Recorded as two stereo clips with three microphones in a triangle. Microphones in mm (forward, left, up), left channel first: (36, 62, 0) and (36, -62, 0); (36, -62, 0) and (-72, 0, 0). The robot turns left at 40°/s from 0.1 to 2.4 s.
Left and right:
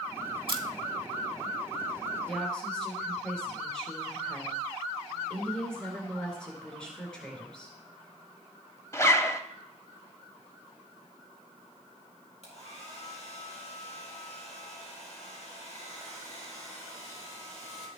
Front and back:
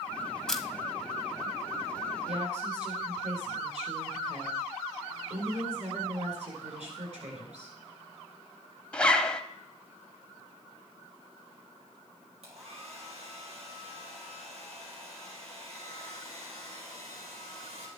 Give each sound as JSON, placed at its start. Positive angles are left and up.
{"t": 0.5, "sound": "a camera shutter", "azimuth_deg": -115, "distance_m": 0.8}
{"t": 2.3, "sound": "a woman speaking", "azimuth_deg": 180, "distance_m": 3.0}
{"t": 8.9, "sound": "a zipper", "azimuth_deg": 45, "distance_m": 0.8}
{"t": 12.4, "sound": "a hair dryer", "azimuth_deg": 115, "distance_m": 4.0}